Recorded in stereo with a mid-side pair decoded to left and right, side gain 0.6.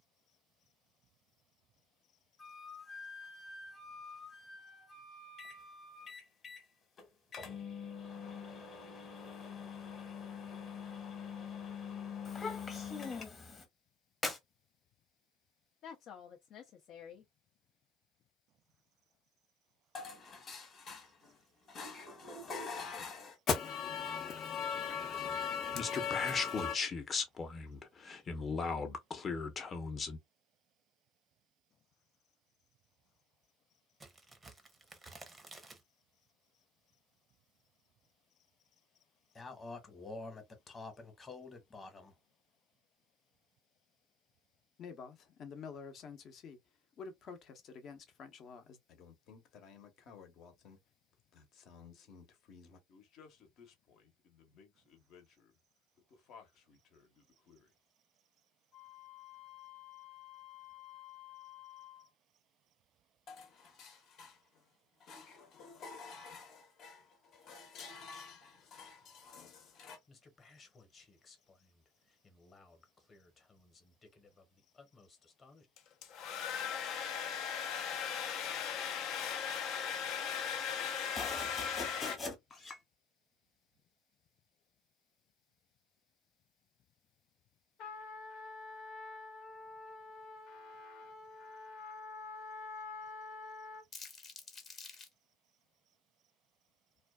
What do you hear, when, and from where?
2.4 s a flute: 25° left, 1.2 m
5.4 s a microwave: 40° left, 1.1 m
12.2 s a child speaking: 30° left, 1.1 m
14.2 s a clap: 10° left, 0.8 m
15.8 s a woman speaking: 55° left, 0.5 m
19.9 s dishes clattering: 40° left, 1.1 m
23.5 s an alarm: 45° left, 0.7 m
25.8 s a man speaking: 35° left, 0.8 m
34.0 s a crack: 15° right, 0.6 m
39.4 s a man speaking: 25° left, 1.1 m
44.8 s a man speaking: 50° left, 0.8 m
48.9 s a man speaking: 60° left, 1.0 m
52.9 s a man speaking: 60° left, 0.9 m
58.7 s a flute: 65° left, 0.6 m
63.3 s dishes clattering: 55° left, 0.9 m
70.1 s a man speaking: 30° left, 1.1 m
75.8 s a hair dryer: 60° left, 0.6 m
81.2 s chopping: 30° left, 1.1 m
82.5 s a clink: 30° left, 1.3 m
87.8 s a trumpet: 65° left, 0.9 m
93.9 s crumpling: 35° left, 1.0 m